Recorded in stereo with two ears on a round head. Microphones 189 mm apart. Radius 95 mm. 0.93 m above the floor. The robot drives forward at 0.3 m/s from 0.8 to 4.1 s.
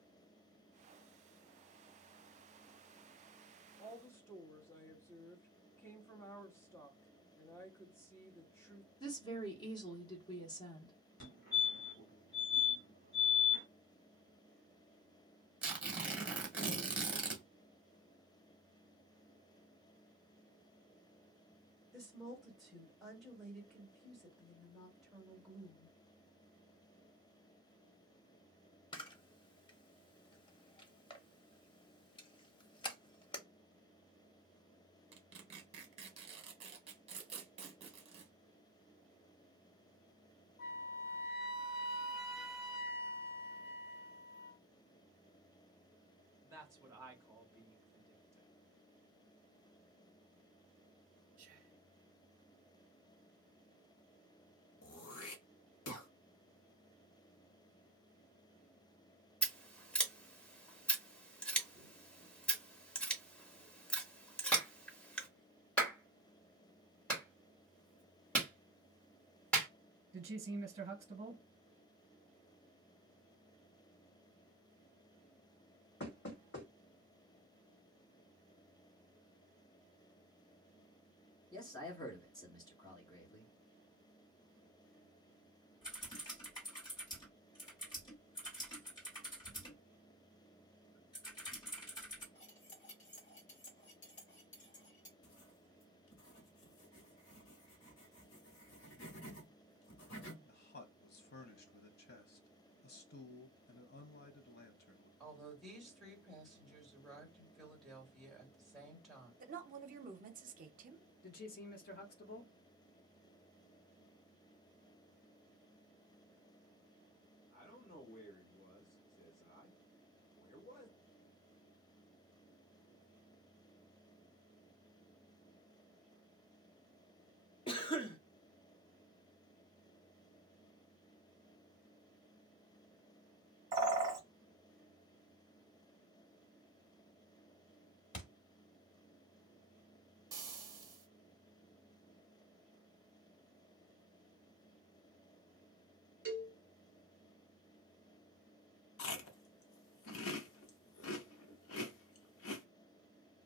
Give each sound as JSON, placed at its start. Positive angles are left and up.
{"t": 3.8, "sound": "a woman speaking", "side_deg": 15, "distance_m": 0.8}
{"t": 9.0, "sound": "a woman speaking", "side_deg": 20, "distance_m": 0.9}
{"t": 11.2, "sound": "a fire alarm", "side_deg": 45, "distance_m": 1.5}
{"t": 15.6, "sound": "tearing paper", "side_deg": -5, "distance_m": 0.8}
{"t": 21.9, "sound": "a woman speaking", "side_deg": 0, "distance_m": 1.7}
{"t": 28.9, "sound": "a camera shutter", "side_deg": 25, "distance_m": 0.5}
{"t": 35.1, "sound": "tearing paper", "side_deg": -30, "distance_m": 0.9}
{"t": 40.6, "sound": "a flute", "side_deg": 50, "distance_m": 1.2}
{"t": 46.4, "sound": "a man speaking", "side_deg": -15, "distance_m": 1.1}
{"t": 51.4, "sound": "whispering", "side_deg": -40, "distance_m": 0.7}
{"t": 54.8, "sound": "throat clearing", "side_deg": 75, "distance_m": 0.8}
{"t": 59.4, "sound": "scissors", "side_deg": 5, "distance_m": 0.7}
{"t": 64.5, "sound": "a clap", "side_deg": 5, "distance_m": 1.2}
{"t": 70.1, "sound": "a woman speaking", "side_deg": -30, "distance_m": 0.8}
{"t": 76.0, "sound": "knocking", "side_deg": 50, "distance_m": 1.4}
{"t": 81.5, "sound": "a man speaking", "side_deg": 20, "distance_m": 1.5}
{"t": 85.8, "sound": "typing on a keyboard", "side_deg": 20, "distance_m": 1.6}
{"t": 92.3, "sound": "cutlery clinking", "side_deg": 35, "distance_m": 1.3}
{"t": 95.2, "sound": "writing", "side_deg": 65, "distance_m": 1.0}
{"t": 100.5, "sound": "a man speaking", "side_deg": 50, "distance_m": 0.7}
{"t": 105.2, "sound": "a woman speaking", "side_deg": 0, "distance_m": 1.6}
{"t": 109.4, "sound": "a woman speaking", "side_deg": -40, "distance_m": 0.6}
{"t": 111.2, "sound": "a woman speaking", "side_deg": 45, "distance_m": 0.8}
{"t": 117.5, "sound": "a man speaking", "side_deg": 40, "distance_m": 1.0}
{"t": 127.7, "sound": "a cough", "side_deg": 25, "distance_m": 0.6}
{"t": 133.7, "sound": "a bird", "side_deg": -20, "distance_m": 1.1}
{"t": 138.1, "sound": "a thud", "side_deg": 35, "distance_m": 0.8}
{"t": 140.3, "sound": "frying", "side_deg": -15, "distance_m": 0.7}
{"t": 146.2, "sound": "a cowbell", "side_deg": -10, "distance_m": 1.7}
{"t": 149.0, "sound": "chewing", "side_deg": 70, "distance_m": 0.6}